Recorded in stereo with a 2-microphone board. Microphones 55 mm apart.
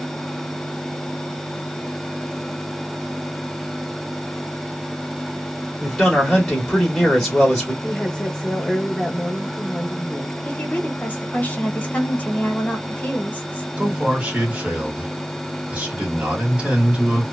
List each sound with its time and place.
5.8 s a man speaking: 5° left (ahead or behind), 1.1 m
7.8 s a woman speaking: 15° left (ahead or behind), 1.1 m
10.4 s a woman speaking: 30° left (ahead or behind), 1.1 m
13.8 s a man speaking: 25° right (ahead or behind), 1.6 m